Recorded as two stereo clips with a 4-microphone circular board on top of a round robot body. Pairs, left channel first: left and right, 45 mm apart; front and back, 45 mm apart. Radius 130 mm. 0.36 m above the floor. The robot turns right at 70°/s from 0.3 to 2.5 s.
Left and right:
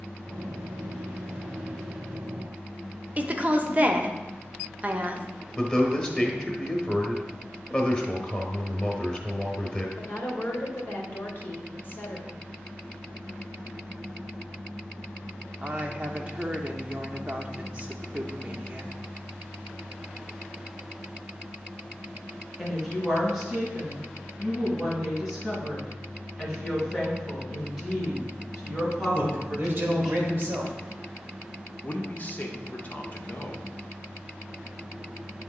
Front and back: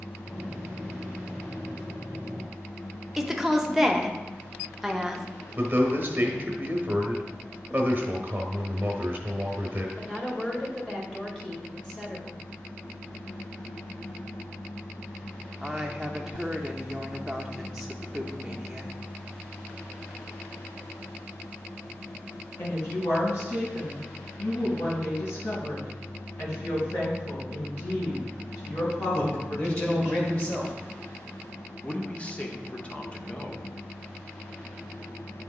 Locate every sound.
3.2 s a woman speaking: 105° right, 0.9 m
5.6 s a man speaking: 160° left, 1.3 m
10.0 s a woman speaking: 65° left, 2.0 m
15.6 s a woman speaking: 100° right, 0.8 m
22.6 s a woman speaking: 10° right, 3 m
29.1 s a man speaking: 45° right, 2 m
31.8 s a man speaking: 50° left, 1.2 m